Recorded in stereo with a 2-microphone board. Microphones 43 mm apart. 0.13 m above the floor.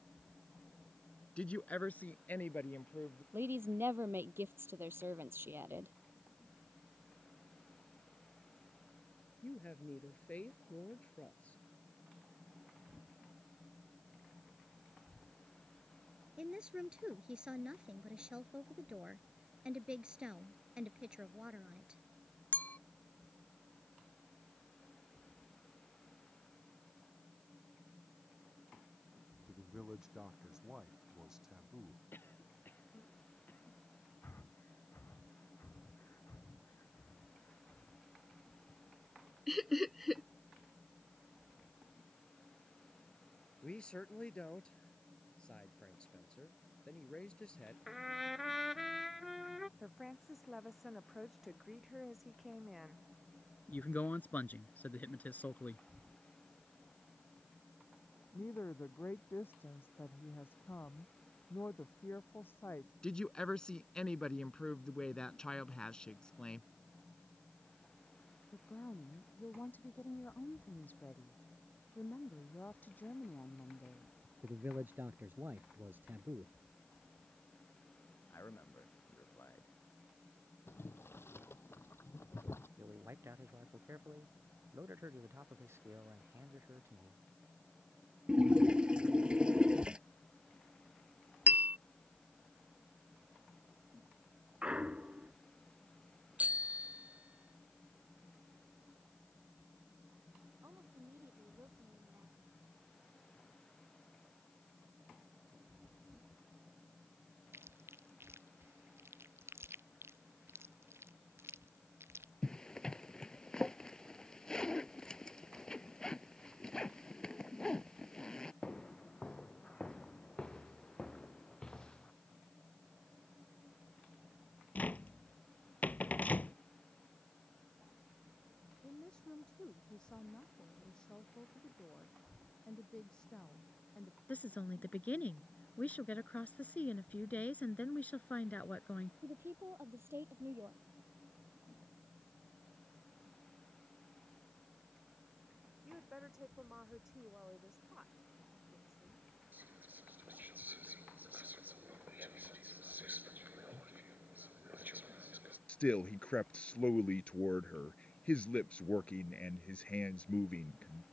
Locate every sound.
1.4 s a woman speaking: 25° left (ahead or behind); by 3.2 s 45° left (ahead or behind)
3.3 s a woman speaking: 65° right (ahead or behind)
9.4 s a woman speaking: 30° left (ahead or behind)
16.4 s a woman speaking: 20° right (ahead or behind)
22.5 s a clink: 40° left (ahead or behind)
29.5 s a man speaking: 15° right (ahead or behind)
32.1 s a cough: 50° left (ahead or behind)
34.2 s breathing: 60° left (ahead or behind)
39.5 s laughter: centre (ahead or behind)
43.6 s a man speaking: 25° left (ahead or behind)
47.9 s a trumpet: 5° right (ahead or behind)
49.8 s a woman speaking: 5° right (ahead or behind)
53.7 s a man speaking: 40° left (ahead or behind)
58.3 s a woman speaking: 55° left (ahead or behind)
63.0 s a woman speaking: 20° left (ahead or behind)
68.5 s a woman speaking: 45° left (ahead or behind)
74.4 s a man speaking: 50° right (ahead or behind)
78.3 s a man speaking: 85° left
80.7 s boiling: 70° left (ahead or behind)
82.8 s a man speaking: 85° right
88.3 s a splash: 20° right (ahead or behind)
91.5 s a bell: 45° right (ahead or behind)
94.6 s a clunk: 30° right (ahead or behind)
96.4 s a bicycle bell: 30° right (ahead or behind)
100.6 s a woman speaking: 75° right (ahead or behind)
107.5 s chewing: 70° right (ahead or behind)
112.4 s a zipper: 15° left (ahead or behind)
118.6 s footsteps: 25° left (ahead or behind); by 122.1 s 20° left (ahead or behind)
124.8 s a cupboard door: 35° left (ahead or behind)
128.8 s a woman speaking: 15° left (ahead or behind)
134.3 s a woman speaking: 40° left (ahead or behind)
139.2 s a woman speaking: 65° right (ahead or behind)
145.8 s a woman speaking: 15° right (ahead or behind)
149.5 s whispering: 45° right (ahead or behind)
155.7 s a man speaking: 30° left (ahead or behind)